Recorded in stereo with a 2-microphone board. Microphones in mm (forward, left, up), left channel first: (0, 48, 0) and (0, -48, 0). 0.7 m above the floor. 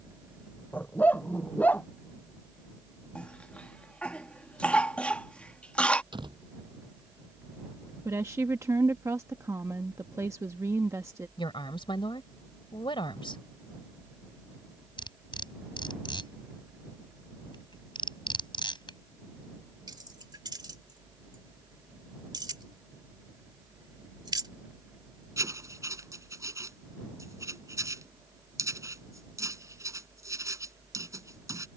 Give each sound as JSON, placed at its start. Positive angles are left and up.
{"t": 0.7, "sound": "a dog barking", "side_deg": 15}
{"t": 3.1, "sound": "a cough", "side_deg": 15}
{"t": 6.1, "sound": "a door slam", "side_deg": -55}
{"t": 8.1, "sound": "a woman speaking", "side_deg": -30}
{"t": 11.4, "sound": "a woman speaking", "side_deg": 60}
{"t": 15.0, "sound": "cutlery clinking", "side_deg": 60}
{"t": 19.9, "sound": "keys jangling", "side_deg": -50}
{"t": 25.4, "sound": "writing", "side_deg": -35}